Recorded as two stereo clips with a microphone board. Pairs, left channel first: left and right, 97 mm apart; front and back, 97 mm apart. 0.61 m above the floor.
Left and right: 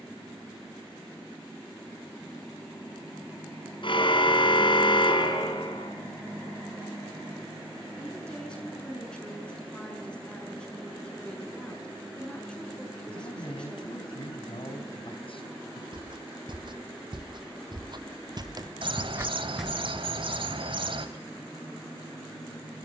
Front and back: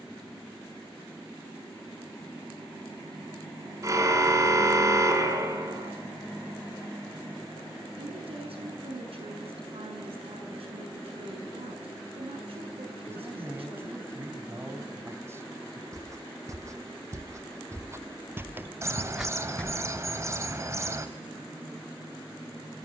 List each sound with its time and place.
3.8 s a car horn: 125° left, 4 m
8.0 s a woman speaking: 170° left, 7 m
13.1 s a man speaking: 115° left, 4 m
15.9 s footsteps: 125° right, 2.5 m; by 19.8 s 25° left, 0.6 m
18.8 s a bird: 120° right, 2 m